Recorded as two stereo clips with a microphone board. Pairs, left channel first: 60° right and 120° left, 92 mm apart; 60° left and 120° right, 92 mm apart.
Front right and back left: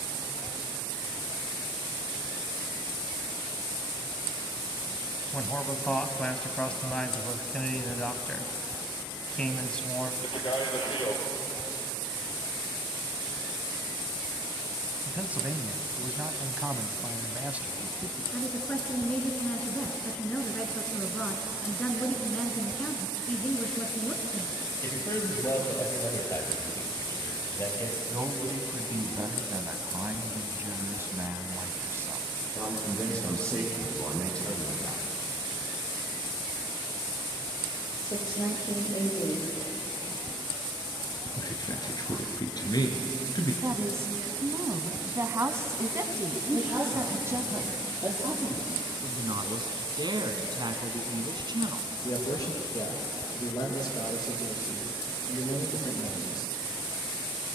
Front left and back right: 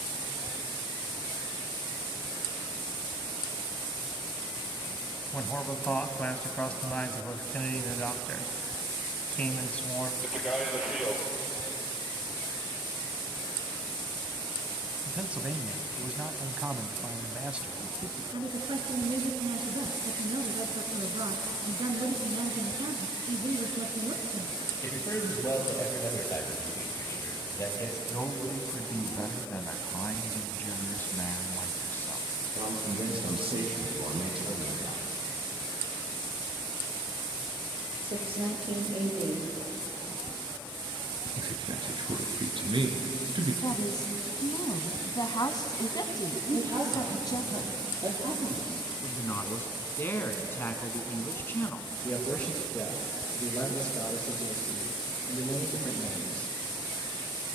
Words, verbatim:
One horrible thought glanced across the minds of both Kennedy and the doctor. Came and swore. It's the guy in the field. In Pennsylvania, it was not uncommon to find a master. And it's a question we maybe can answer that, but you know the red books were abroad, and Dunn wouldn't be managing accountant. He really was what he worked for. It refers as well to every other type of communication. That is, nobody could be better than a kind and generous man like yourself. I'm convinced I'm safe before I make trouble about it. six nineteen eighty. six nineteen forty-three to me. To be that is, no, the house is empty. We have that gentleman. What happened? The Nautilus dared to tackle the English Channel. We have worshipped death. We learned the status of the sea, and we made different names.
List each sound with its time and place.
5.3 s a man speaking: 5° left, 1.2 m
10.2 s a man speaking: 40° right, 5.5 m
15.1 s a man speaking: 175° left, 1.2 m
18.3 s a woman speaking: 135° right, 2.5 m
24.8 s a man speaking: straight ahead, 4.5 m
28.1 s a man speaking: 100° left, 1.7 m
32.5 s a man speaking: 135° right, 6.5 m
38.0 s a woman speaking: 110° right, 6 m
41.4 s a man speaking: 100° right, 3.5 m
43.6 s a woman speaking: 70° left, 1.8 m
46.4 s a man speaking: 165° right, 6.5 m
49.0 s a man speaking: 120° left, 2 m
52.0 s a man speaking: 15° right, 4.5 m